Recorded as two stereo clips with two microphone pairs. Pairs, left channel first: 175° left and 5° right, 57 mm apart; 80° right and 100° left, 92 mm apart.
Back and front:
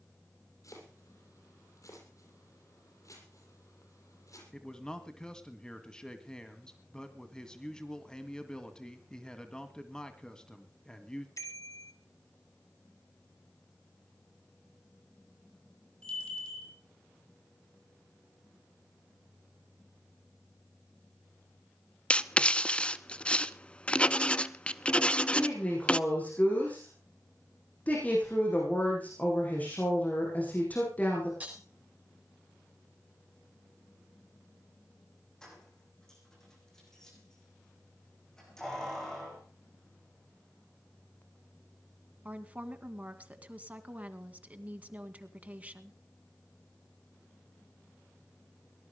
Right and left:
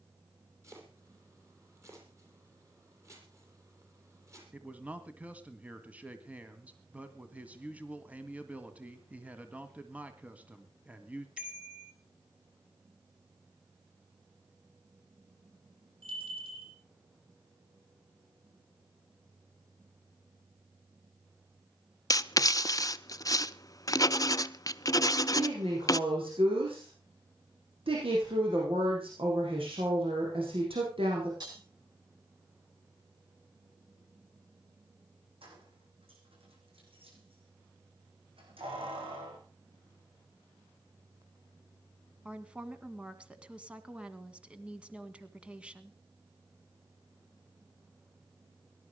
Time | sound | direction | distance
0.6 | chopping | 155° left | 7.5 m
4.5 | a man speaking | 130° left | 1.7 m
11.4 | a bicycle bell | 175° left | 3 m
16.0 | a bell | 100° left | 7 m
22.1 | writing | 120° right | 0.6 m
25.3 | a woman speaking | 110° left | 8 m
31.4 | breaking glass | 60° left | 8.5 m
35.4 | keys jangling | 90° left | 8.5 m
42.2 | a woman speaking | 30° left | 1.7 m